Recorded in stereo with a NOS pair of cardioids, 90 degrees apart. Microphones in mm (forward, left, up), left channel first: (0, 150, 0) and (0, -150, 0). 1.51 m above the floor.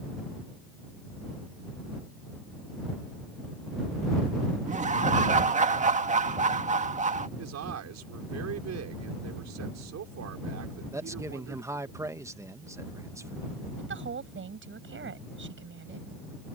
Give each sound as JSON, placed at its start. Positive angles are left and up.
{"t": 4.7, "sound": "laughter", "azimuth_deg": -25}
{"t": 7.4, "sound": "a man speaking", "azimuth_deg": -60}
{"t": 10.9, "sound": "a man speaking", "azimuth_deg": -10}
{"t": 13.8, "sound": "a woman speaking", "azimuth_deg": -40}